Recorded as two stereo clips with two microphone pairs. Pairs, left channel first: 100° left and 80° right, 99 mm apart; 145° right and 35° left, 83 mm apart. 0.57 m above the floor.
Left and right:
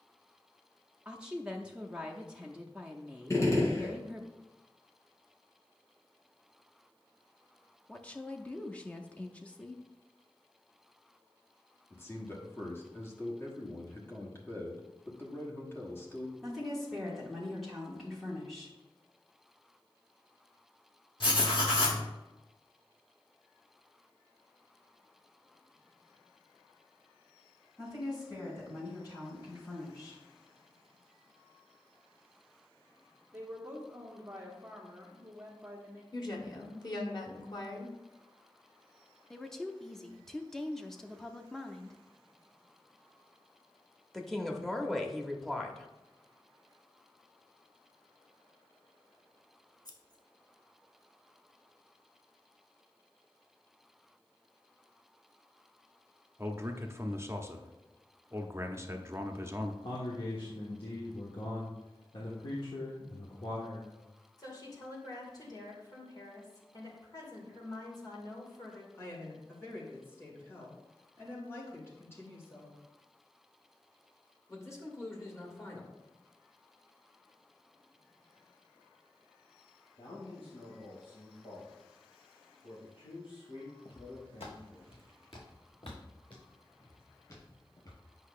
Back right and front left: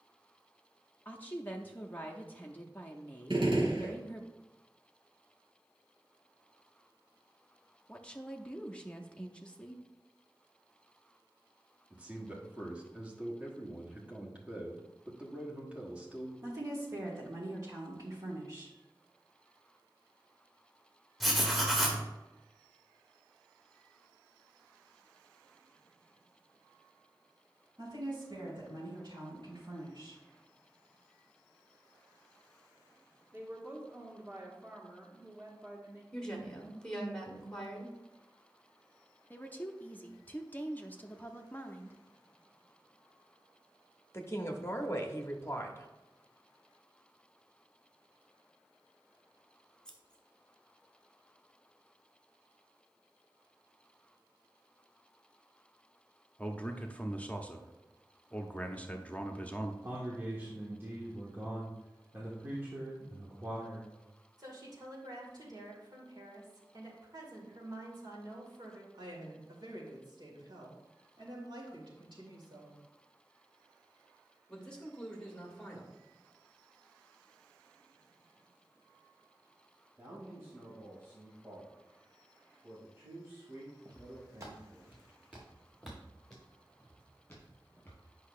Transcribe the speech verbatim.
Ought she then to arrive attended by a maid, carrying her... What shall I do? She asked anxiously. It seemed at first as though everyone had gone to bed, but the Red Hotel still... Nothing is spared that money or talent can furnish. Nothing is spared that money or talent can furnish. They were both owned by a farmer who went by the name... Eugenio, the young man inquired. They were too easy, too dangerous to the public mind. The King of Norway, he replied. I'll drink it from the saucer. Old Grannis had drawn up his own. The congregation indeed were gone, and the preacher and the choir. So she telegraphed to Derek from Paris, and at present her mind saw no further. I am in a very good state of health, and am likely to continue so. But this conclusion is not final. Down in Snowball soon fall, where the two sweet little things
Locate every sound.
1.1 s a woman speaking: 140° right, 0.6 m
3.3 s a gunshot: 40° left, 2.0 m
7.9 s a woman speaking: 155° left, 0.6 m
11.9 s a man speaking: 90° left, 1.3 m
16.4 s a woman speaking: 10° left, 1.4 m
21.2 s writing: 125° left, 1.4 m
27.8 s a woman speaking: 55° left, 3.5 m
33.3 s a woman speaking: 20° right, 1.6 m
36.1 s a woman speaking: 135° left, 1.5 m
39.3 s a woman speaking: straight behind, 0.7 m
44.1 s a woman speaking: 175° right, 0.9 m
49.9 s scissors: 135° left, 1.1 m
56.4 s a man speaking: 90° right, 0.7 m
59.8 s a man speaking: 95° left, 1.2 m
64.4 s a woman speaking: 60° left, 2.5 m
68.9 s a woman speaking: 40° left, 2.5 m
74.5 s a man speaking: 145° left, 1.5 m
80.0 s a man speaking: 95° left, 2.5 m
83.8 s footsteps: 70° left, 2 m; by 88.0 s 145° left, 5 m